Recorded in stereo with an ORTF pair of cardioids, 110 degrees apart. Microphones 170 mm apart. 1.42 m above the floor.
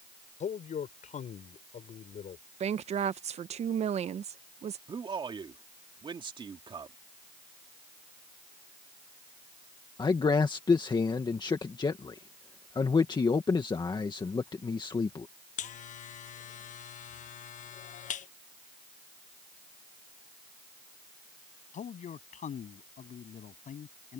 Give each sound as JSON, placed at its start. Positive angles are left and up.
{"t": 0.4, "sound": "a man speaking", "azimuth_deg": 45}
{"t": 2.6, "sound": "a woman speaking", "azimuth_deg": -45}
{"t": 4.9, "sound": "a man speaking", "azimuth_deg": -30}
{"t": 10.0, "sound": "a man speaking", "azimuth_deg": 25}
{"t": 15.6, "sound": "a buzzer", "azimuth_deg": 50}
{"t": 21.7, "sound": "a man speaking", "azimuth_deg": 50}